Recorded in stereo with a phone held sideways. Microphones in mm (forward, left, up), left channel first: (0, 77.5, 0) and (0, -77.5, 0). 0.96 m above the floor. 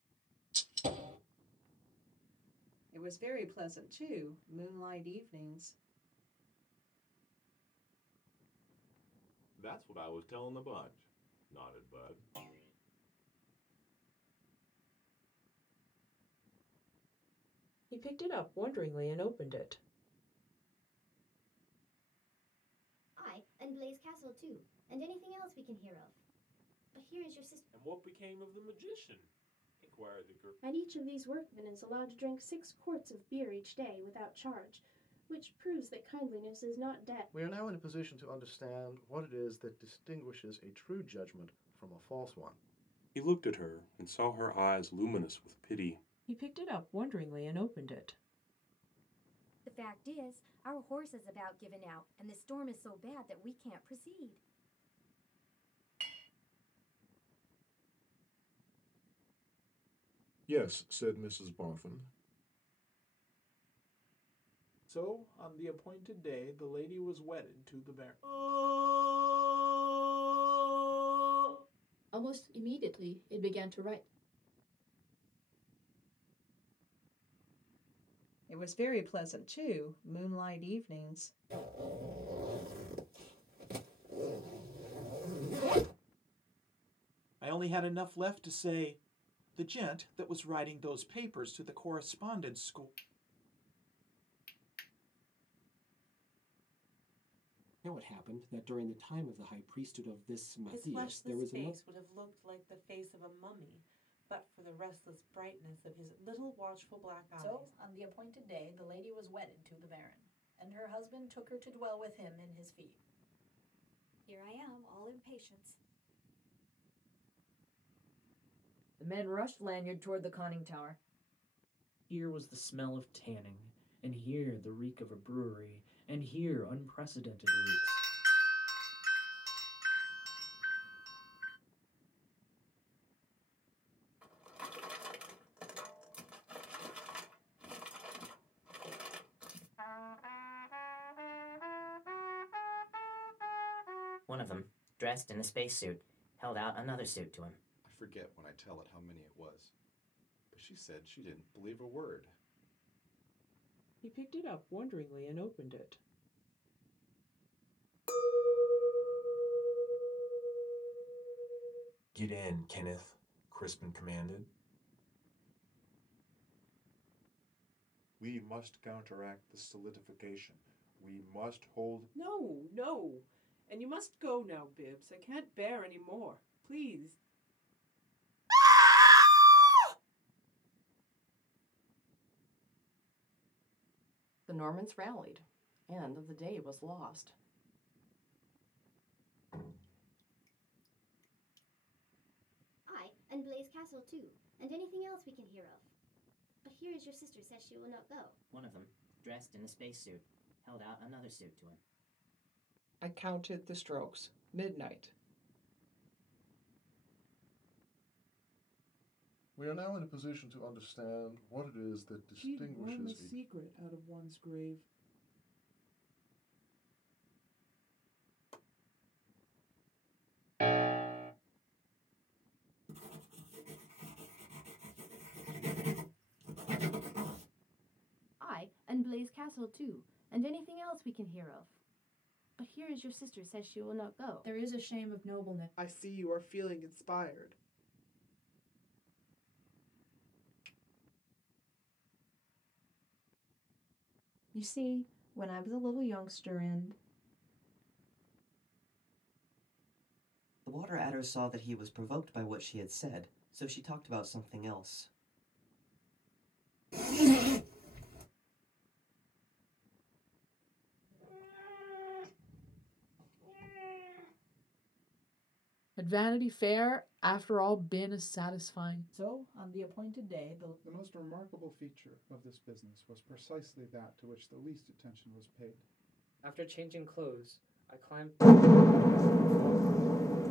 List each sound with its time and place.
0.5 s a gunshot: 55° right (ahead or behind), 1.3 m
2.9 s a woman speaking: 60° right (ahead or behind), 1.6 m
9.6 s a man speaking: 50° left (ahead or behind), 0.8 m
12.3 s a clunk: 70° right (ahead or behind), 1.7 m
17.9 s a woman speaking: 25° left (ahead or behind), 1.1 m
23.2 s a woman speaking: 50° right (ahead or behind), 1.4 m
27.7 s a man speaking: 65° right (ahead or behind), 1.6 m
30.6 s a woman speaking: 70° right (ahead or behind), 1.6 m
37.3 s a man speaking: 5° left (ahead or behind), 0.7 m
43.1 s a man speaking: 70° left (ahead or behind), 0.6 m
46.3 s a woman speaking: 10° right (ahead or behind), 0.7 m
49.7 s a woman speaking: 5° left (ahead or behind), 0.9 m
56.0 s a clink: 50° right (ahead or behind), 1.2 m
60.5 s a man speaking: 15° right (ahead or behind), 0.9 m
64.9 s a man speaking: 15° left (ahead or behind), 1.0 m
68.2 s singing: 55° right (ahead or behind), 1.2 m
72.1 s a woman speaking: 80° right, 1.8 m
78.5 s a woman speaking: 50° left (ahead or behind), 0.6 m
81.5 s a zipper: 80° right, 1.6 m
87.4 s a man speaking: 35° right (ahead or behind), 0.8 m
93.0 s cutlery clinking: 85° left, 0.7 m
97.8 s a man speaking: 45° right (ahead or behind), 1.4 m
100.7 s a woman speaking: 65° right (ahead or behind), 1.9 m
107.4 s a man speaking: 75° right (ahead or behind), 2 m
114.3 s a woman speaking: 60° right (ahead or behind), 1.8 m
119.0 s a woman speaking: 15° right (ahead or behind), 0.7 m
122.1 s a man speaking: 40° left (ahead or behind), 0.9 m
127.5 s a doorbell: 20° right (ahead or behind), 1.1 m
134.2 s a drawer: 5° right (ahead or behind), 1.0 m
139.8 s a trumpet: 20° left (ahead or behind), 0.7 m
144.3 s a man speaking: 15° left (ahead or behind), 1.2 m
147.8 s a man speaking: 45° left (ahead or behind), 0.8 m
154.0 s a woman speaking: 40° left (ahead or behind), 0.6 m
158.1 s a clink: 35° left (ahead or behind), 0.6 m
162.2 s a man speaking: 25° left (ahead or behind), 1.2 m
168.2 s a man speaking: 65° right (ahead or behind), 1.1 m
172.2 s a woman speaking: 60° right (ahead or behind), 1.3 m
178.5 s a scream: 25° right (ahead or behind), 0.7 m
184.5 s a woman speaking: 10° right (ahead or behind), 1.0 m
189.5 s dripping: 25° left (ahead or behind), 0.8 m
192.9 s a woman speaking: 70° right (ahead or behind), 1.7 m
198.5 s a man speaking: 50° right (ahead or behind), 1.7 m
203.0 s a woman speaking: 45° right (ahead or behind), 1.0 m
209.6 s a man speaking: 35° left (ahead or behind), 0.8 m
212.3 s a woman speaking: 55° right (ahead or behind), 1.6 m
218.5 s chopping: 40° left (ahead or behind), 1.0 m
220.6 s a piano: 60° right (ahead or behind), 1.7 m
222.9 s writing: 45° right (ahead or behind), 1.2 m
228.4 s a woman speaking: 10° right (ahead or behind), 0.5 m
234.4 s a woman speaking: 80° right, 2.0 m
235.8 s a woman speaking: 55° left (ahead or behind), 0.8 m
240.7 s a finger snap: 75° right (ahead or behind), 1.5 m
244.5 s a woman speaking: centre (ahead or behind), 0.8 m
250.7 s a man speaking: 75° right (ahead or behind), 1.9 m
256.9 s a zipper: 80° right, 1.5 m
261.0 s a cat meowing: 60° right (ahead or behind), 1.4 m
266.0 s a woman speaking: 25° left (ahead or behind), 0.5 m
269.1 s a man speaking: 35° right (ahead or behind), 1.0 m
270.8 s a man speaking: 65° right (ahead or behind), 1.1 m
276.4 s a man speaking: 70° right (ahead or behind), 1.7 m
278.4 s a door slam: 20° left (ahead or behind), 0.5 m